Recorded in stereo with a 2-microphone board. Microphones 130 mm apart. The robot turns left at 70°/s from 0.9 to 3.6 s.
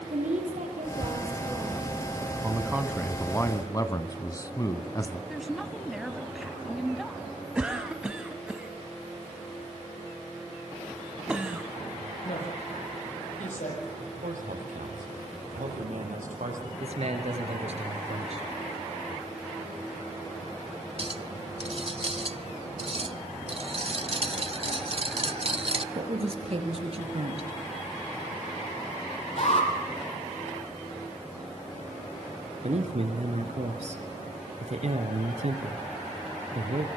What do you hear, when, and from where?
0.1 s a woman speaking: 105° right, 7.5 m; by 1.9 s 175° right, 7.5 m
2.4 s a man speaking: 140° right, 1.8 m; by 5.2 s 140° left, 1.8 m
5.3 s a woman speaking: centre (ahead or behind), 1.2 m
7.5 s a cough: 10° right (ahead or behind), 1.4 m
12.2 s a woman speaking: 65° left (ahead or behind), 8.5 m
14.0 s a man speaking: 80° right, 6 m
16.8 s a man speaking: 55° right (ahead or behind), 4 m
21.0 s a clink: 50° right (ahead or behind), 0.7 m
25.9 s a woman speaking: 50° right (ahead or behind), 4 m
29.4 s an alarm: 55° left (ahead or behind), 8 m
32.6 s a man speaking: 60° right (ahead or behind), 3 m